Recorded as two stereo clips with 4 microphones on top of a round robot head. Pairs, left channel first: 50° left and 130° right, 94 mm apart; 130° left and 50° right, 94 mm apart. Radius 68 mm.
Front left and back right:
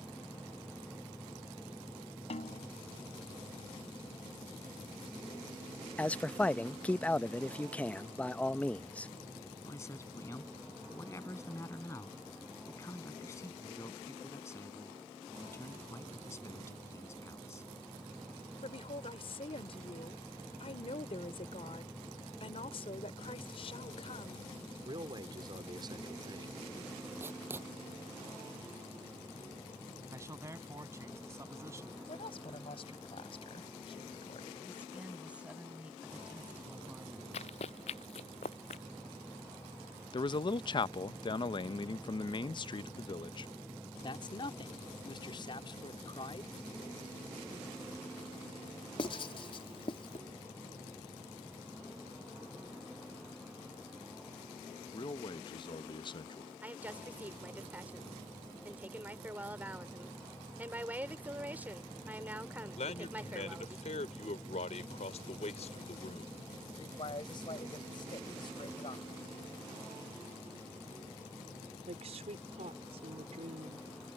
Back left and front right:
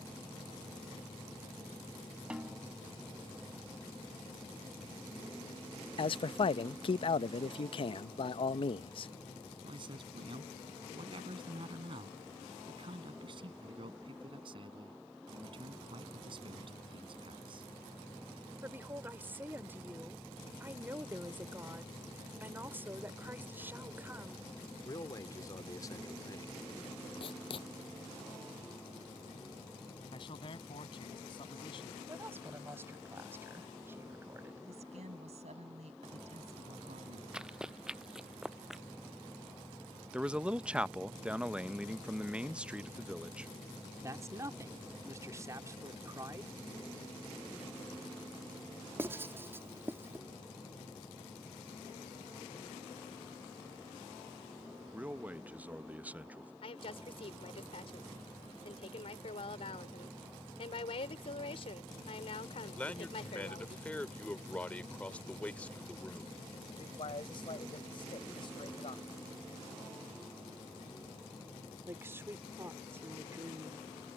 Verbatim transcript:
As for fighting, keep out of it if you can, by all means. I said, well, whatever's the matter now? The conductor simply drove people that symbol and returned flight with the spirit to his palace. For behold, I say unto you, I know there is a God, and also that Christ shall come. Real wages are the essential thing. I shall therefore change the supposition. What else but a mustard plaster? She recorded. The spring was suddenly. There was a little chapel down a lane leading from the main street of the village. That's nothing, Mister Sapsford cried. Real wages are the essential. I have just received my dispatches and taken my farewell of Allerton. And by way of exhilaration, I am now come to take my farewell. Lanyard commanded a fair view of Roddy across the waist of the room. Requires a slightly different stick to scrape it off. Like sweet thoughts in the dream.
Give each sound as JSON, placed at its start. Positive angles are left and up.
{"t": 2.3, "sound": "a snare drum", "azimuth_deg": 30}
{"t": 6.0, "sound": "a man speaking", "azimuth_deg": 125}
{"t": 9.6, "sound": "a man speaking", "azimuth_deg": -10}
{"t": 13.6, "sound": "a man speaking", "azimuth_deg": -15}
{"t": 18.6, "sound": "a woman speaking", "azimuth_deg": 20}
{"t": 24.9, "sound": "a man speaking", "azimuth_deg": -175}
{"t": 27.2, "sound": "writing", "azimuth_deg": 165}
{"t": 30.1, "sound": "a man speaking", "azimuth_deg": 170}
{"t": 32.1, "sound": "a woman speaking", "azimuth_deg": 15}
{"t": 34.7, "sound": "a woman speaking", "azimuth_deg": -50}
{"t": 37.3, "sound": "running footsteps", "azimuth_deg": 35}
{"t": 40.1, "sound": "a man speaking", "azimuth_deg": 25}
{"t": 44.0, "sound": "a man speaking", "azimuth_deg": 10}
{"t": 49.0, "sound": "writing", "azimuth_deg": 15}
{"t": 54.9, "sound": "a man speaking", "azimuth_deg": 20}
{"t": 56.6, "sound": "a woman speaking", "azimuth_deg": 155}
{"t": 62.8, "sound": "a man speaking", "azimuth_deg": 55}
{"t": 66.7, "sound": "a man speaking", "azimuth_deg": 90}
{"t": 71.9, "sound": "a woman speaking", "azimuth_deg": -115}